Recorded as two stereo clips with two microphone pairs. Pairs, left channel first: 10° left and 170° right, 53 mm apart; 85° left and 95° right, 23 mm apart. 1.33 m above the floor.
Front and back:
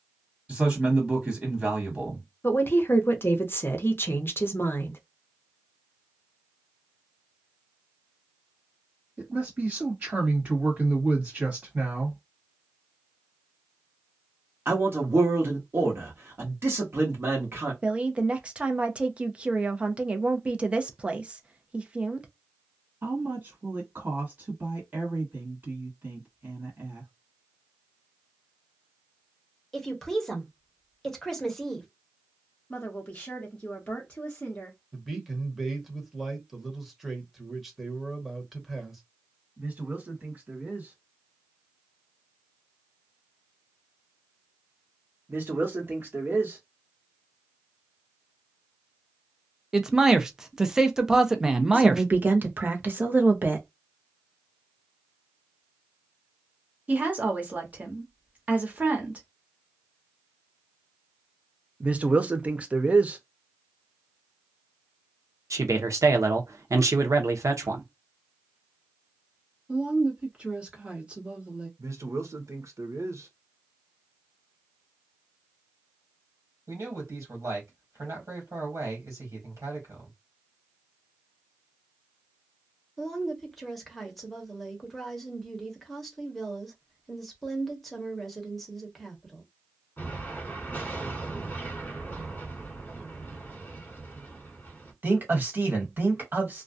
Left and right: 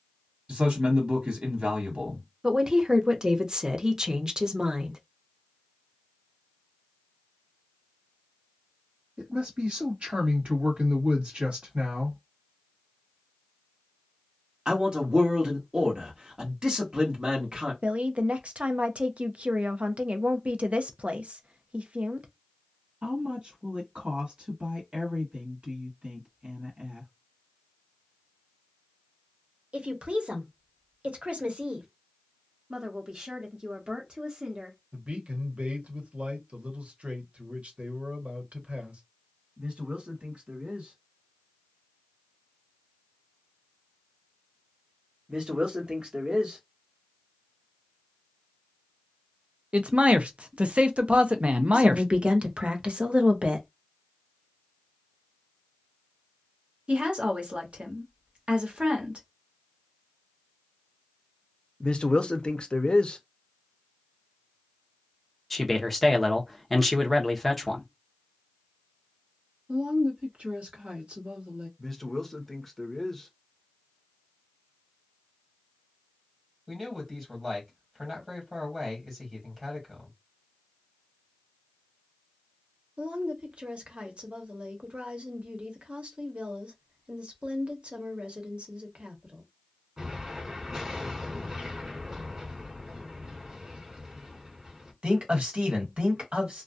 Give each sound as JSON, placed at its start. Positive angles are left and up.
{"t": 0.5, "sound": "a man speaking", "azimuth_deg": -115, "distance_m": 1.3}
{"t": 2.4, "sound": "a woman speaking", "azimuth_deg": -35, "distance_m": 0.6}
{"t": 9.2, "sound": "a man speaking", "azimuth_deg": -125, "distance_m": 1.5}
{"t": 14.7, "sound": "a man speaking", "azimuth_deg": -145, "distance_m": 1.0}
{"t": 17.8, "sound": "a woman speaking", "azimuth_deg": -105, "distance_m": 0.6}
{"t": 23.0, "sound": "a woman speaking", "azimuth_deg": -120, "distance_m": 1.6}
{"t": 29.7, "sound": "a woman speaking", "azimuth_deg": -75, "distance_m": 0.9}
{"t": 32.7, "sound": "a woman speaking", "azimuth_deg": -55, "distance_m": 0.7}
{"t": 34.9, "sound": "a man speaking", "azimuth_deg": -90, "distance_m": 1.0}
{"t": 39.6, "sound": "a man speaking", "azimuth_deg": -125, "distance_m": 1.6}
{"t": 45.3, "sound": "a man speaking", "azimuth_deg": -130, "distance_m": 1.2}
{"t": 49.7, "sound": "a man speaking", "azimuth_deg": -95, "distance_m": 0.5}
{"t": 51.7, "sound": "a woman speaking", "azimuth_deg": -125, "distance_m": 0.7}
{"t": 56.9, "sound": "a woman speaking", "azimuth_deg": -115, "distance_m": 1.1}
{"t": 61.8, "sound": "a man speaking", "azimuth_deg": 125, "distance_m": 0.6}
{"t": 65.5, "sound": "a man speaking", "azimuth_deg": 170, "distance_m": 0.7}
{"t": 69.7, "sound": "a woman speaking", "azimuth_deg": -105, "distance_m": 1.2}
{"t": 71.8, "sound": "a man speaking", "azimuth_deg": 165, "distance_m": 0.8}
{"t": 76.7, "sound": "a man speaking", "azimuth_deg": 175, "distance_m": 1.3}
{"t": 83.0, "sound": "a woman speaking", "azimuth_deg": -80, "distance_m": 1.0}
{"t": 90.0, "sound": "an explosion", "azimuth_deg": -35, "distance_m": 1.3}
{"t": 95.0, "sound": "a man speaking", "azimuth_deg": -125, "distance_m": 1.5}